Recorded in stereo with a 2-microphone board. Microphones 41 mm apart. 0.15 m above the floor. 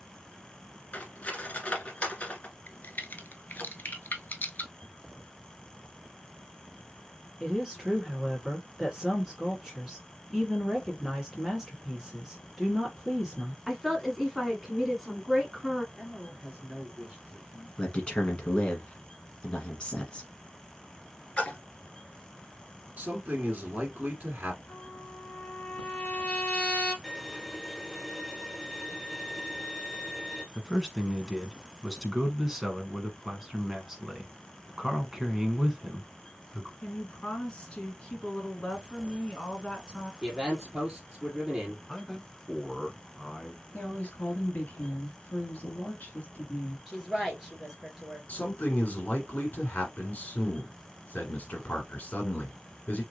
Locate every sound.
0.9 s cutlery clinking: 35° left (ahead or behind), 1.0 m
2.7 s a crack: 50° left (ahead or behind), 0.6 m
7.4 s a woman speaking: 10° right (ahead or behind), 2 m
13.7 s a woman speaking: centre (ahead or behind), 1.1 m
15.9 s a man speaking: 15° right (ahead or behind), 3 m
17.8 s a man speaking: 30° left (ahead or behind), 1.2 m
21.4 s a splash: 30° left (ahead or behind), 1.5 m
23.0 s a man speaking: 35° right (ahead or behind), 1.6 m
24.7 s a trumpet: 20° left (ahead or behind), 2.5 m
27.0 s a violin: 5° right (ahead or behind), 1.1 m
30.6 s a man speaking: 10° right (ahead or behind), 1.2 m
36.8 s a woman speaking: 20° left (ahead or behind), 1.6 m
40.2 s a man speaking: 15° right (ahead or behind), 2.5 m
41.9 s a man speaking: 5° left (ahead or behind), 1.1 m
43.7 s a woman speaking: 45° left (ahead or behind), 1.9 m
46.9 s a woman speaking: 10° right (ahead or behind), 2.5 m
48.3 s a man speaking: 45° left (ahead or behind), 2 m